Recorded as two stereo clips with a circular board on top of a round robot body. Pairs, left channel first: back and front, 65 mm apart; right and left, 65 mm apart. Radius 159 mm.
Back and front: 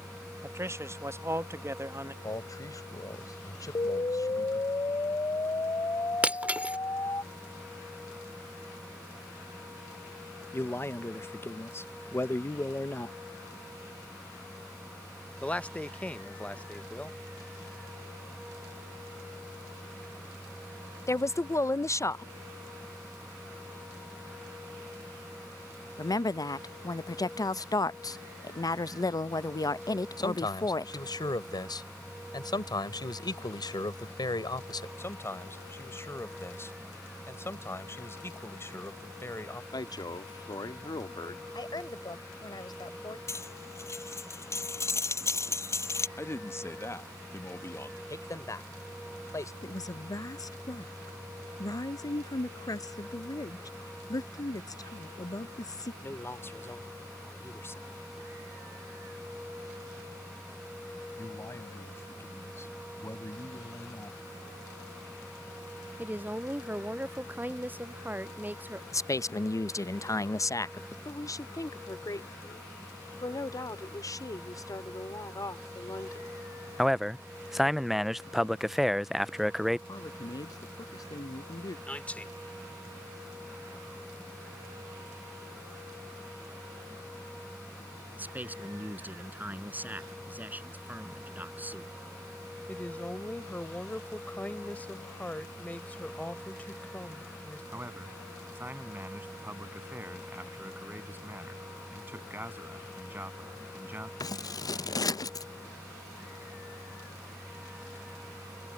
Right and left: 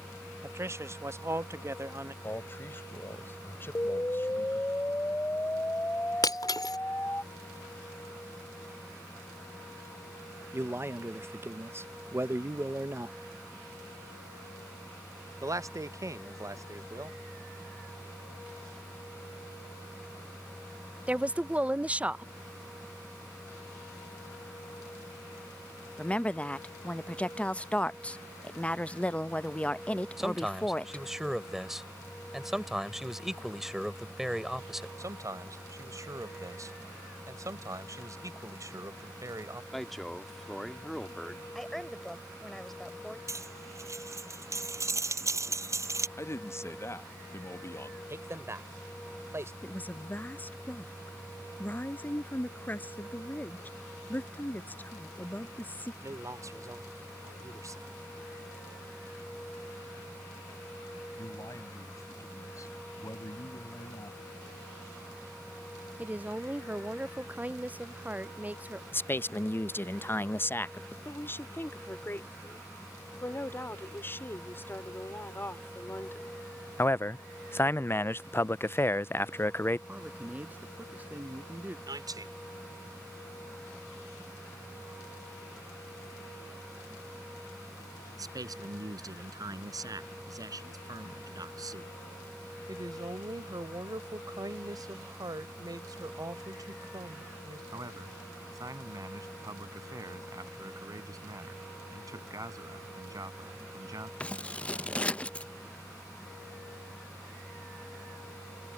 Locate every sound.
0.4 s a man speaking: 45° left
2.2 s a man speaking: 145° right
3.8 s an explosion: 150° right
6.2 s breaking glass: 70° right
10.5 s a man speaking: 135° left
15.4 s a man speaking: 115° left
21.1 s a woman speaking: 155° left
26.0 s a woman speaking: 160° right
30.2 s a man speaking: 175° left
35.0 s a man speaking: 130° left
39.7 s a man speaking: 175° right
41.5 s a woman speaking: 175° right
43.3 s cutlery clinking: 135° left
46.2 s a man speaking: 135° right
48.1 s a man speaking: 140° left
49.6 s a woman speaking: 155° right
56.0 s a man speaking: 130° left
61.2 s a man speaking: 130° right
66.0 s a woman speaking: 40° left
68.9 s a man speaking: 145° right
71.0 s a woman speaking: 145° right
76.8 s a man speaking: 85° right
79.9 s a man speaking: 155° left
81.9 s a man speaking: 110° left
88.2 s a man speaking: 65° left
92.7 s a woman speaking: 110° left
97.7 s a man speaking: 60° left
104.2 s scissors: 160° right